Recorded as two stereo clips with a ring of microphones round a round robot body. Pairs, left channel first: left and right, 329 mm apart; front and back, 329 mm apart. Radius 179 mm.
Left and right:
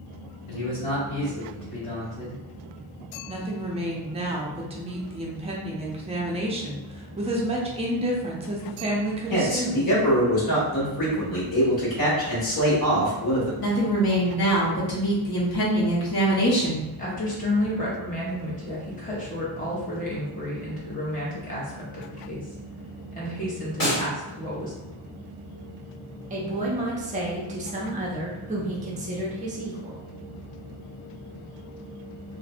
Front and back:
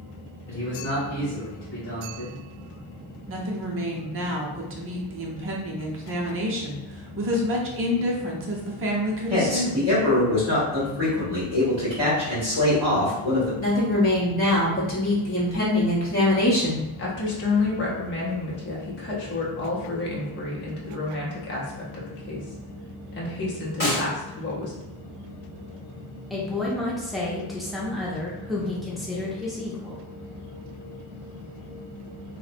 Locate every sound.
0.5 s a man speaking: 80° left, 1.6 m; by 2.4 s straight ahead, 0.7 m
3.3 s a woman speaking: 155° right, 0.6 m
9.3 s a man speaking: 105° left, 1.4 m
13.6 s a woman speaking: 50° left, 0.8 m
17.0 s a woman speaking: 35° left, 0.6 m
23.8 s a snare drum: 65° left, 1.8 m
26.3 s a woman speaking: 90° right, 0.5 m